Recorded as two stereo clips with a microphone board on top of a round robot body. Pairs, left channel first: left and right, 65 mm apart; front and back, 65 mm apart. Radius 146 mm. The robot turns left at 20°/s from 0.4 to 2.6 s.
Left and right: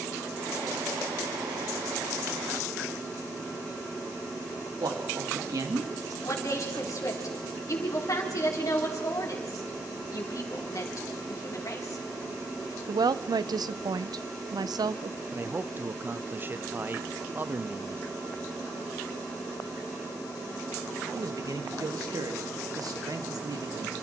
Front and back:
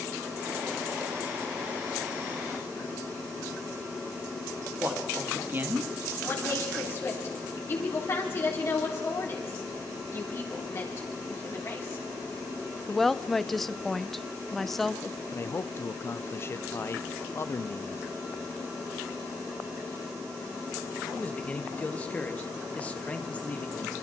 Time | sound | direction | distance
4.8 | a man speaking | 120° right | 2.5 m
6.2 | a woman speaking | 55° left | 4 m
12.9 | a woman speaking | 85° right | 0.7 m
15.3 | a man speaking | 40° right | 0.8 m
21.1 | a man speaking | 65° right | 2 m